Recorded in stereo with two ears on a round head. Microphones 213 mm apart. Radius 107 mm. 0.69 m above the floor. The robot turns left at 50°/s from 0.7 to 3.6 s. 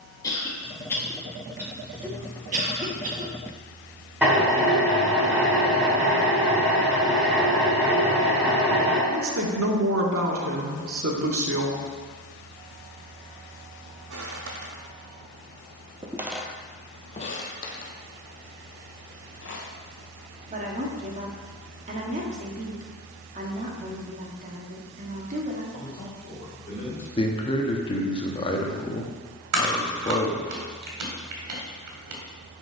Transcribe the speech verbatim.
Let's think no more about him, said Lucille. But I won't give up, and I'll never say peace. I'm not going to be left out of it, and I'll do what I want. The imperative duties of Idaho are as follows.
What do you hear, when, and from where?
0.2 s a cough: 15° left (ahead or behind), 1.3 m; by 3.3 s 35° right (ahead or behind), 1.3 m
4.2 s a drill: 5° right (ahead or behind), 3.5 m
9.1 s a woman speaking: 65° right (ahead or behind), 1.3 m
14.1 s footsteps: 65° right (ahead or behind), 1.5 m; by 19.7 s 55° left (ahead or behind), 2.5 m
20.5 s a woman speaking: 35° right (ahead or behind), 1.4 m
25.7 s a man speaking: 45° left (ahead or behind), 3 m
27.2 s a man speaking: 20° left (ahead or behind), 0.8 m
29.5 s chewing: 75° right (ahead or behind), 1.9 m